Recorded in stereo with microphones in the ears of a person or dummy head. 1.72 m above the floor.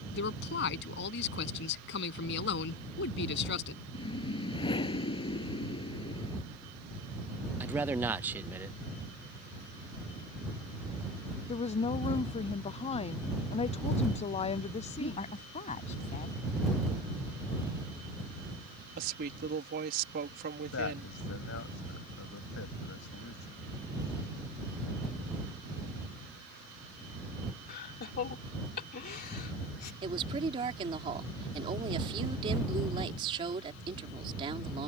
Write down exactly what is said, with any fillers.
The reply to all these questions, coming from me alone, would be distrusted. I'd rather not, she admitted. There was no room for him behind, and I told him to lie under the seat. You are a fraud, she said. A sweet little voice spoke from within. That is the announcement of a fifth resolution. It was pretty dark in the hall, and only a few dim blue lights showed at intervals down the long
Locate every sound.
0.1 s a man speaking: 65° left (ahead or behind)
3.9 s a whoosh: 30° left (ahead or behind)
7.6 s a man speaking: 5° right (ahead or behind)
11.5 s a woman speaking: 35° left (ahead or behind)
15.0 s a woman speaking: 35° left (ahead or behind)
19.0 s a woman speaking: 50° right (ahead or behind)
20.7 s a man speaking: 70° left (ahead or behind)
27.7 s laughter: 50° left (ahead or behind)
30.0 s a woman speaking: 25° right (ahead or behind)